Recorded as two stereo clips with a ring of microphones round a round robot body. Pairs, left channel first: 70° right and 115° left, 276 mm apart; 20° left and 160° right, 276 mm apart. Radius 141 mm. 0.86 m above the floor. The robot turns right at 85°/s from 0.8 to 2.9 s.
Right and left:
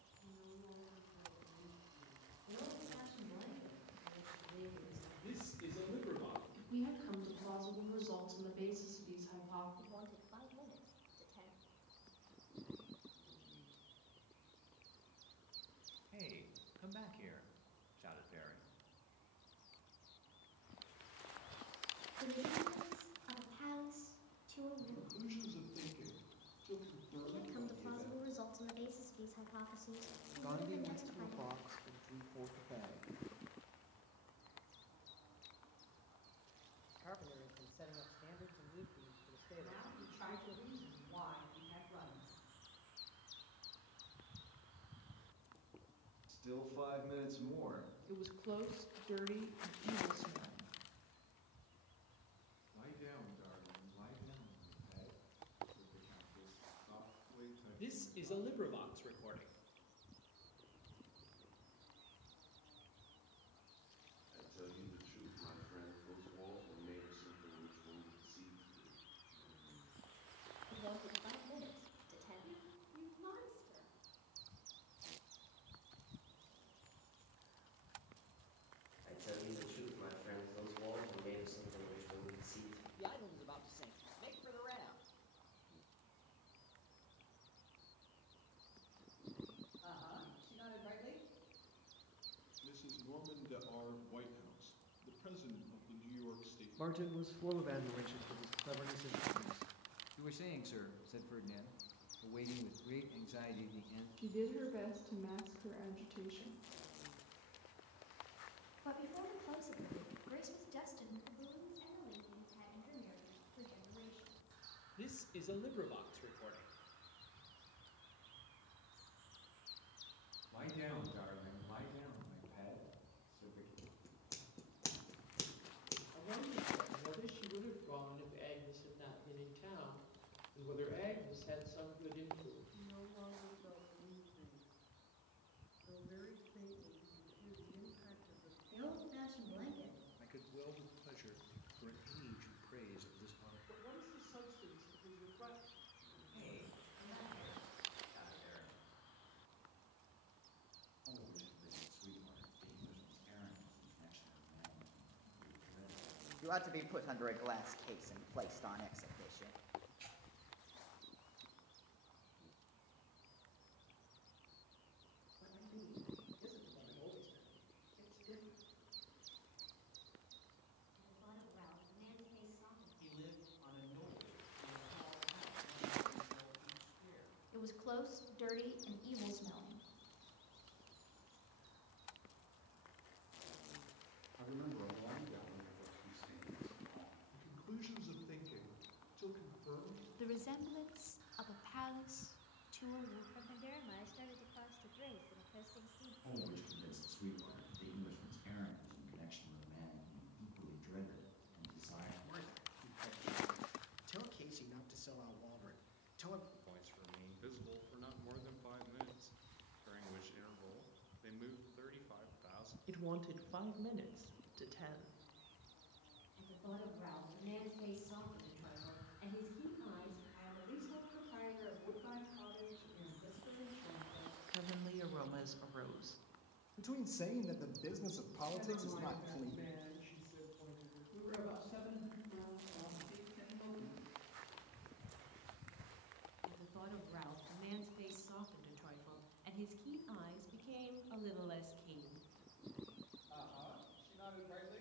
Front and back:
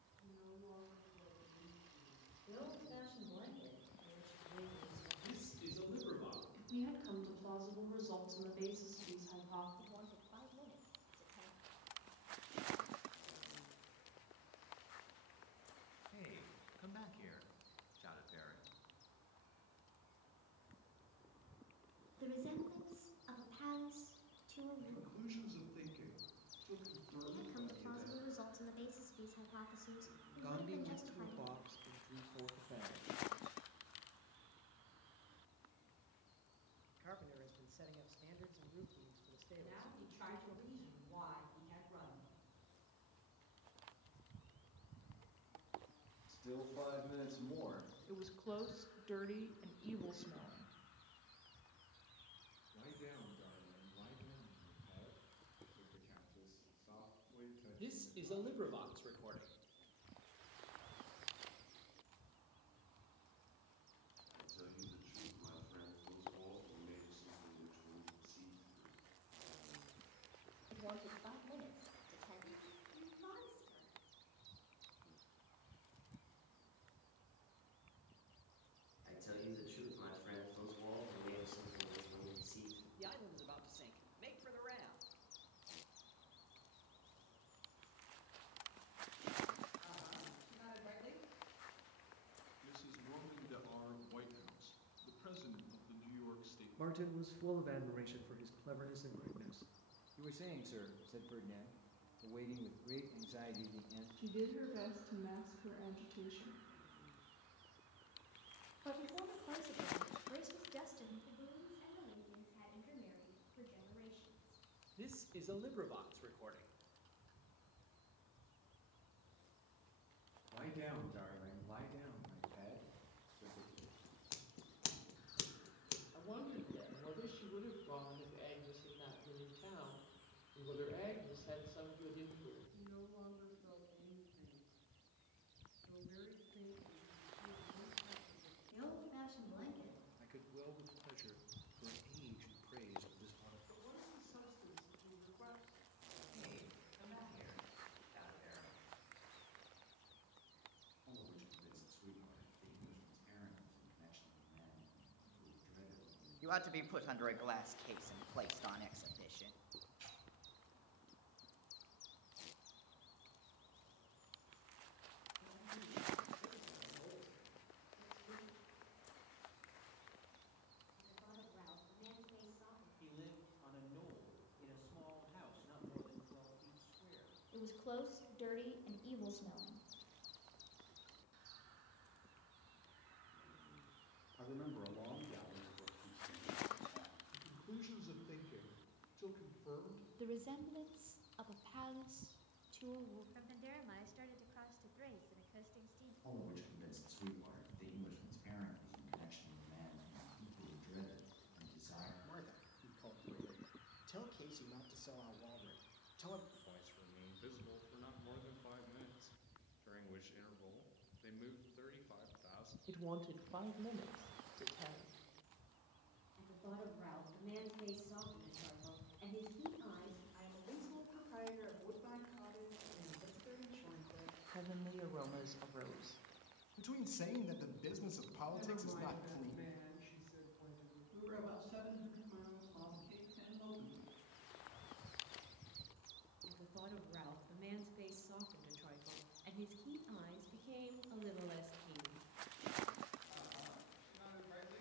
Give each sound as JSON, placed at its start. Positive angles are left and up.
{"t": 0.2, "sound": "a woman speaking", "azimuth_deg": -80, "distance_m": 3.0}
{"t": 2.5, "sound": "a woman speaking", "azimuth_deg": 95, "distance_m": 3.5}
{"t": 5.2, "sound": "a man speaking", "azimuth_deg": 0, "distance_m": 1.7}
{"t": 6.5, "sound": "a woman speaking", "azimuth_deg": 150, "distance_m": 2.0}
{"t": 9.8, "sound": "a woman speaking", "azimuth_deg": 170, "distance_m": 0.9}
{"t": 16.1, "sound": "a man speaking", "azimuth_deg": 55, "distance_m": 0.7}
{"t": 22.2, "sound": "a woman speaking", "azimuth_deg": 160, "distance_m": 1.5}
{"t": 24.8, "sound": "a man speaking", "azimuth_deg": -130, "distance_m": 1.8}
{"t": 27.1, "sound": "a woman speaking", "azimuth_deg": -20, "distance_m": 1.0}
{"t": 30.4, "sound": "a woman speaking", "azimuth_deg": -175, "distance_m": 0.6}
{"t": 37.0, "sound": "a man speaking", "azimuth_deg": -150, "distance_m": 0.6}
{"t": 39.6, "sound": "a woman speaking", "azimuth_deg": 155, "distance_m": 3.0}
{"t": 46.3, "sound": "a man speaking", "azimuth_deg": 100, "distance_m": 1.4}
{"t": 48.1, "sound": "a woman speaking", "azimuth_deg": 115, "distance_m": 0.7}
{"t": 52.7, "sound": "a man speaking", "azimuth_deg": -35, "distance_m": 0.9}
{"t": 57.8, "sound": "a man speaking", "azimuth_deg": -100, "distance_m": 0.7}
{"t": 64.3, "sound": "a man speaking", "azimuth_deg": -150, "distance_m": 1.6}
{"t": 70.7, "sound": "a woman speaking", "azimuth_deg": 150, "distance_m": 1.0}
{"t": 72.4, "sound": "a woman speaking", "azimuth_deg": 50, "distance_m": 1.6}
{"t": 79.0, "sound": "a man speaking", "azimuth_deg": -5, "distance_m": 3.5}
{"t": 83.0, "sound": "a man speaking", "azimuth_deg": -130, "distance_m": 0.6}
{"t": 89.8, "sound": "a woman speaking", "azimuth_deg": 10, "distance_m": 1.6}
{"t": 92.6, "sound": "a man speaking", "azimuth_deg": -5, "distance_m": 0.9}
{"t": 96.8, "sound": "a man speaking", "azimuth_deg": -160, "distance_m": 0.5}
{"t": 100.2, "sound": "a man speaking", "azimuth_deg": -80, "distance_m": 0.5}
{"t": 104.2, "sound": "a woman speaking", "azimuth_deg": -160, "distance_m": 0.8}
{"t": 108.8, "sound": "a woman speaking", "azimuth_deg": -70, "distance_m": 1.4}
{"t": 111.2, "sound": "a woman speaking", "azimuth_deg": -20, "distance_m": 1.2}
{"t": 115.0, "sound": "a man speaking", "azimuth_deg": -85, "distance_m": 0.5}
{"t": 120.5, "sound": "a man speaking", "azimuth_deg": -80, "distance_m": 1.2}
{"t": 123.8, "sound": "scissors", "azimuth_deg": 15, "distance_m": 0.6}
{"t": 126.1, "sound": "a woman speaking", "azimuth_deg": -35, "distance_m": 1.0}
{"t": 132.7, "sound": "a woman speaking", "azimuth_deg": -150, "distance_m": 1.3}
{"t": 138.7, "sound": "a woman speaking", "azimuth_deg": 60, "distance_m": 1.8}
{"t": 140.2, "sound": "a man speaking", "azimuth_deg": -110, "distance_m": 0.7}
{"t": 143.7, "sound": "a woman speaking", "azimuth_deg": 25, "distance_m": 2.5}
{"t": 146.3, "sound": "a man speaking", "azimuth_deg": -100, "distance_m": 2.5}
{"t": 151.1, "sound": "a man speaking", "azimuth_deg": 155, "distance_m": 2.0}
{"t": 156.4, "sound": "a man speaking", "azimuth_deg": -170, "distance_m": 0.5}
{"t": 160.0, "sound": "tearing paper", "azimuth_deg": 165, "distance_m": 0.9}
{"t": 165.4, "sound": "a man speaking", "azimuth_deg": -25, "distance_m": 3.0}
{"t": 171.0, "sound": "a woman speaking", "azimuth_deg": -60, "distance_m": 4.0}
{"t": 173.0, "sound": "a man speaking", "azimuth_deg": -60, "distance_m": 1.3}
{"t": 177.5, "sound": "a woman speaking", "azimuth_deg": -45, "distance_m": 0.8}
{"t": 184.4, "sound": "a man speaking", "azimuth_deg": 110, "distance_m": 1.7}
{"t": 187.3, "sound": "a man speaking", "azimuth_deg": -50, "distance_m": 1.3}
{"t": 190.2, "sound": "a woman speaking", "azimuth_deg": -85, "distance_m": 0.5}
{"t": 193.3, "sound": "a woman speaking", "azimuth_deg": -125, "distance_m": 0.6}
{"t": 196.2, "sound": "a man speaking", "azimuth_deg": -35, "distance_m": 3.0}
{"t": 202.2, "sound": "a man speaking", "azimuth_deg": -45, "distance_m": 0.6}
{"t": 206.5, "sound": "a man speaking", "azimuth_deg": 70, "distance_m": 0.7}
{"t": 212.9, "sound": "a woman speaking", "azimuth_deg": 135, "distance_m": 0.6}
{"t": 216.4, "sound": "a woman speaking", "azimuth_deg": -65, "distance_m": 2.0}
{"t": 220.3, "sound": "a woman speaking", "azimuth_deg": -70, "distance_m": 3.0}
{"t": 224.5, "sound": "a woman speaking", "azimuth_deg": 130, "distance_m": 0.6}
{"t": 226.8, "sound": "a man speaking", "azimuth_deg": 10, "distance_m": 0.8}
{"t": 228.5, "sound": "a woman speaking", "azimuth_deg": 0, "distance_m": 2.5}
{"t": 231.1, "sound": "a man speaking", "azimuth_deg": -125, "distance_m": 1.7}
{"t": 236.5, "sound": "a woman speaking", "azimuth_deg": 150, "distance_m": 0.8}
{"t": 243.3, "sound": "a woman speaking", "azimuth_deg": 10, "distance_m": 3.0}